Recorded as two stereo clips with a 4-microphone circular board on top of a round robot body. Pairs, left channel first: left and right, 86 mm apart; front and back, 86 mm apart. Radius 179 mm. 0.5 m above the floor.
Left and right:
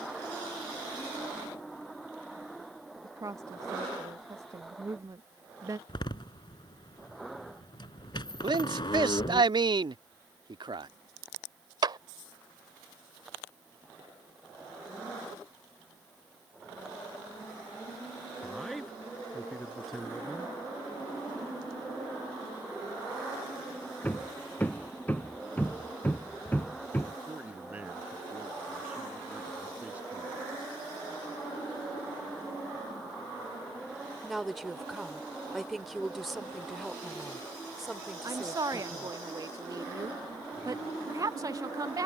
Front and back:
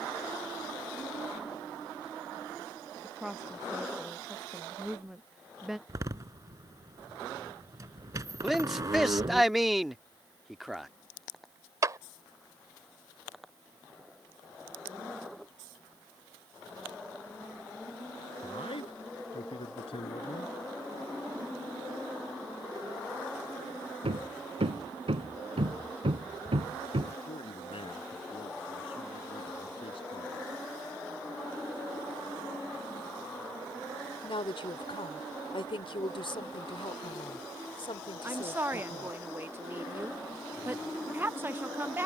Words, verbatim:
Across the circle, the movement bent. Flint's fist, I mean, he cried. Five? Repeated the Tin Woodman. Now that you have come, I think you will do something to help me now. Something to I'm sorry I'm going away to leave you, but perhaps I shall come back.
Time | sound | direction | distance
3.0 | a woman speaking | 95° right | ?
5.9 | a door slam | 125° left | ?
8.4 | a man speaking | 95° right | ?
11.8 | a clap | 130° right | ?
18.4 | a man speaking | straight ahead | ?
24.0 | hammering | 165° left | ?
27.3 | a man speaking | 15° right | ?
34.2 | a woman speaking | straight ahead | ?
38.2 | a woman speaking | 120° right | ?